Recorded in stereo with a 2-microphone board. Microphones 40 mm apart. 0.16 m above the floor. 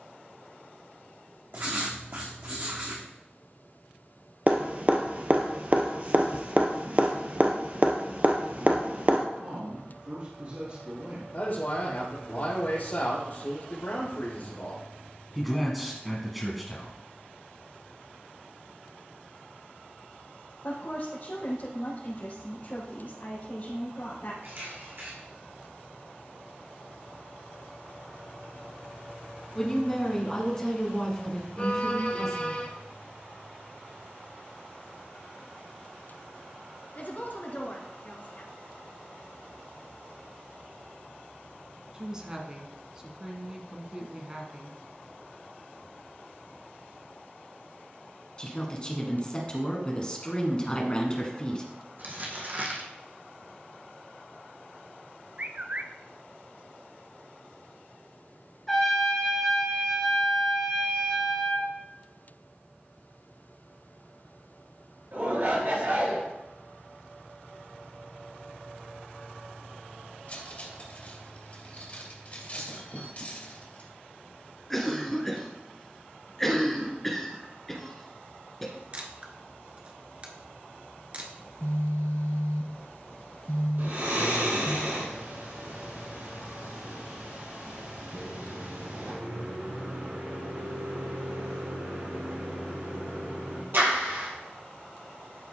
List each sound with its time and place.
1.5 s writing: 60° right (ahead or behind), 3 m
4.5 s dripping: 40° right (ahead or behind), 0.9 m
9.4 s a man speaking: 55° right (ahead or behind), 2.5 m
11.3 s a man speaking: 40° left (ahead or behind), 3.5 m
15.3 s a man speaking: centre (ahead or behind), 1.2 m
20.6 s a woman speaking: 60° left (ahead or behind), 3.5 m
24.4 s a camera shutter: 70° right (ahead or behind), 2.5 m
29.6 s a woman speaking: 15° left (ahead or behind), 1.5 m
31.6 s a violin: 35° left (ahead or behind), 1.0 m
37.0 s a woman speaking: 50° left (ahead or behind), 1.7 m
41.9 s a woman speaking: 20° right (ahead or behind), 1.3 m
48.4 s a woman speaking: 25° left (ahead or behind), 1.6 m
52.0 s crumpling: 55° right (ahead or behind), 1.4 m
55.4 s a bird: 45° right (ahead or behind), 0.6 m
58.7 s a trumpet: 5° left (ahead or behind), 2.0 m
65.1 s a shout: 60° right (ahead or behind), 3 m
70.3 s cutlery clinking: 35° left (ahead or behind), 1.9 m
74.7 s a cough: 10° left (ahead or behind), 1.9 m
78.9 s a camera shutter: 35° right (ahead or behind), 1.1 m
81.4 s a phone buzzing: 60° left (ahead or behind), 1.3 m
83.8 s snoring: 65° right (ahead or behind), 4 m
88.1 s a microwave: 65° right (ahead or behind), 2.5 m
93.7 s a clap: 60° right (ahead or behind), 2.5 m